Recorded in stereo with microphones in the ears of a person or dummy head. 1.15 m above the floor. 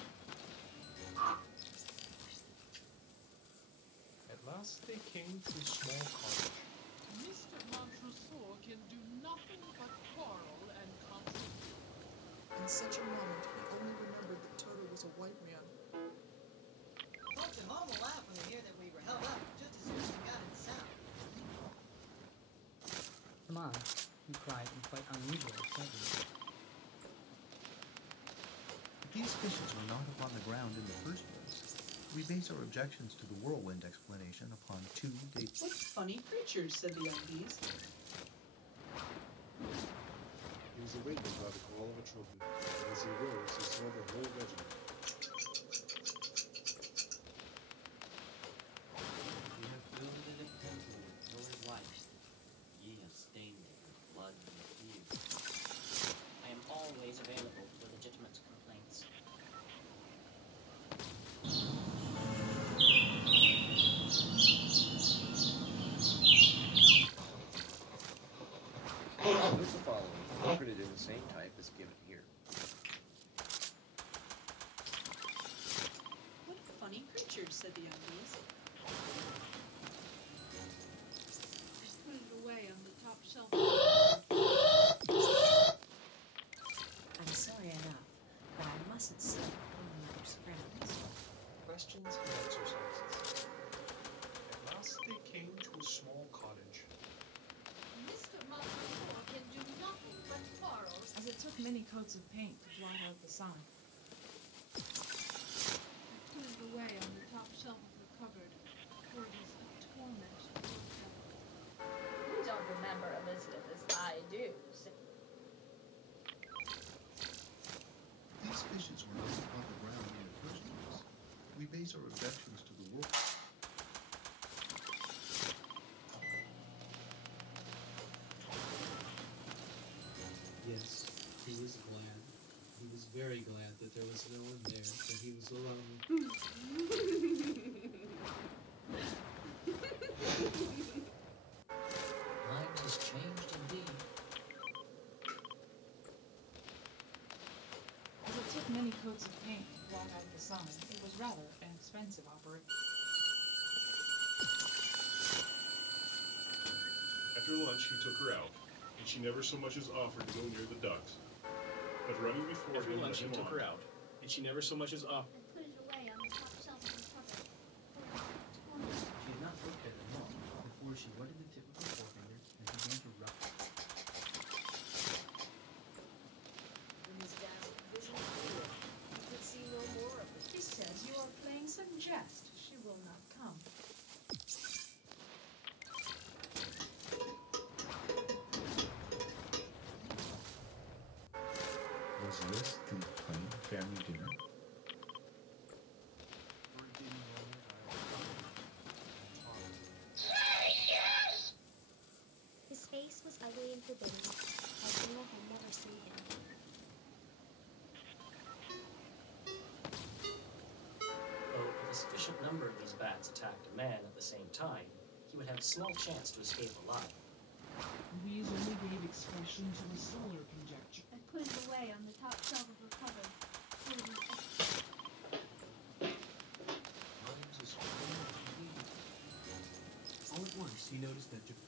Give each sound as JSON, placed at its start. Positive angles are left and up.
{"t": 1.2, "sound": "a whoosh", "side_deg": -35, "distance_m": 0.7}
{"t": 2.7, "sound": "a splash", "side_deg": -5, "distance_m": 1.5}
{"t": 4.3, "sound": "a man speaking", "side_deg": 25, "distance_m": 0.6}
{"t": 7.1, "sound": "a woman speaking", "side_deg": -30, "distance_m": 0.6}
{"t": 12.6, "sound": "a woman speaking", "side_deg": -75, "distance_m": 0.7}
{"t": 15.9, "sound": "a piano", "side_deg": -70, "distance_m": 0.6}
{"t": 17.3, "sound": "a man speaking", "side_deg": -55, "distance_m": 1.8}
{"t": 23.5, "sound": "a man speaking", "side_deg": 15, "distance_m": 0.8}
{"t": 29.0, "sound": "a man speaking", "side_deg": 60, "distance_m": 0.5}
{"t": 35.6, "sound": "a woman speaking", "side_deg": -75, "distance_m": 3.0}
{"t": 40.7, "sound": "a man speaking", "side_deg": -60, "distance_m": 3.5}
{"t": 45.0, "sound": "scissors", "side_deg": -50, "distance_m": 3.0}
{"t": 49.5, "sound": "a man speaking", "side_deg": -35, "distance_m": 1.6}
{"t": 56.4, "sound": "a man speaking", "side_deg": -45, "distance_m": 2.5}
{"t": 61.4, "sound": "a bird", "side_deg": -25, "distance_m": 0.6}
{"t": 67.2, "sound": "a zipper", "side_deg": -5, "distance_m": 1.3}
{"t": 69.5, "sound": "a man speaking", "side_deg": -15, "distance_m": 0.7}
{"t": 72.8, "sound": "a pop", "side_deg": -25, "distance_m": 1.5}
{"t": 76.5, "sound": "a woman speaking", "side_deg": -40, "distance_m": 1.1}
{"t": 81.8, "sound": "a woman speaking", "side_deg": -45, "distance_m": 1.1}
{"t": 83.5, "sound": "an alarm", "side_deg": 30, "distance_m": 0.8}
{"t": 87.2, "sound": "a woman speaking", "side_deg": -35, "distance_m": 0.9}
{"t": 91.7, "sound": "a man speaking", "side_deg": -50, "distance_m": 2.0}
{"t": 94.5, "sound": "a man speaking", "side_deg": -70, "distance_m": 2.5}
{"t": 97.9, "sound": "a woman speaking", "side_deg": -60, "distance_m": 3.0}
{"t": 101.2, "sound": "a woman speaking", "side_deg": -60, "distance_m": 1.2}
{"t": 102.6, "sound": "a bird", "side_deg": -45, "distance_m": 0.7}
{"t": 106.1, "sound": "a woman speaking", "side_deg": -60, "distance_m": 2.0}
{"t": 112.3, "sound": "a woman speaking", "side_deg": 5, "distance_m": 1.3}
{"t": 113.9, "sound": "breaking glass", "side_deg": -10, "distance_m": 1.0}
{"t": 118.3, "sound": "a man speaking", "side_deg": -65, "distance_m": 1.4}
{"t": 123.1, "sound": "a clap", "side_deg": -65, "distance_m": 3.5}
{"t": 126.1, "sound": "a microwave", "side_deg": -85, "distance_m": 3.0}
{"t": 130.6, "sound": "a man speaking", "side_deg": -70, "distance_m": 3.0}
{"t": 136.1, "sound": "laughter", "side_deg": 0, "distance_m": 0.8}
{"t": 140.1, "sound": "a whoosh", "side_deg": -30, "distance_m": 2.5}
{"t": 142.4, "sound": "a man speaking", "side_deg": -45, "distance_m": 3.0}
{"t": 145.3, "sound": "tapping", "side_deg": 10, "distance_m": 1.0}
{"t": 148.2, "sound": "a woman speaking", "side_deg": -75, "distance_m": 2.0}
{"t": 152.7, "sound": "a violin", "side_deg": -45, "distance_m": 2.5}
{"t": 157.3, "sound": "a man speaking", "side_deg": -55, "distance_m": 2.0}
{"t": 162.7, "sound": "a man speaking", "side_deg": -80, "distance_m": 2.0}
{"t": 165.3, "sound": "a woman speaking", "side_deg": -70, "distance_m": 2.5}
{"t": 169.2, "sound": "a man speaking", "side_deg": -50, "distance_m": 1.6}
{"t": 173.4, "sound": "a squeak", "side_deg": -75, "distance_m": 2.5}
{"t": 177.1, "sound": "a woman speaking", "side_deg": -45, "distance_m": 2.0}
{"t": 180.5, "sound": "a woman speaking", "side_deg": -75, "distance_m": 2.5}
{"t": 186.8, "sound": "dishes clattering", "side_deg": -45, "distance_m": 2.0}
{"t": 188.7, "sound": "an explosion", "side_deg": -85, "distance_m": 3.0}
{"t": 192.2, "sound": "a man speaking", "side_deg": 5, "distance_m": 1.2}
{"t": 196.7, "sound": "a man speaking", "side_deg": -45, "distance_m": 1.1}
{"t": 200.2, "sound": "a scream", "side_deg": -70, "distance_m": 2.0}
{"t": 202.7, "sound": "a woman speaking", "side_deg": -60, "distance_m": 0.9}
{"t": 208.7, "sound": "a ringtone", "side_deg": -55, "distance_m": 1.2}
{"t": 211.5, "sound": "a man speaking", "side_deg": -90, "distance_m": 2.5}
{"t": 218.1, "sound": "a woman speaking", "side_deg": 40, "distance_m": 0.8}
{"t": 221.1, "sound": "a woman speaking", "side_deg": -35, "distance_m": 1.5}
{"t": 224.6, "sound": "footsteps", "side_deg": -10, "distance_m": 1.8}
{"t": 227.2, "sound": "a man speaking", "side_deg": -60, "distance_m": 3.0}
{"t": 230.3, "sound": "a man speaking", "side_deg": -15, "distance_m": 1.3}